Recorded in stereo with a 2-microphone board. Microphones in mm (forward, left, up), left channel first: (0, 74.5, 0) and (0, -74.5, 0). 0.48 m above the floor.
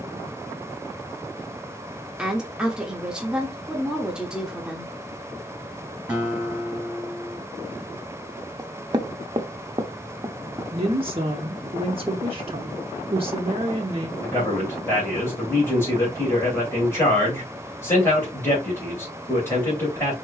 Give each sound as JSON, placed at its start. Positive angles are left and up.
{"t": 2.2, "sound": "a woman speaking", "side_deg": -5, "distance_m": 0.9}
{"t": 6.1, "sound": "a guitar", "side_deg": -10, "distance_m": 2.0}
{"t": 8.6, "sound": "knocking", "side_deg": -25, "distance_m": 0.7}
{"t": 10.7, "sound": "a woman speaking", "side_deg": -35, "distance_m": 0.9}
{"t": 14.2, "sound": "a man speaking", "side_deg": 20, "distance_m": 2.5}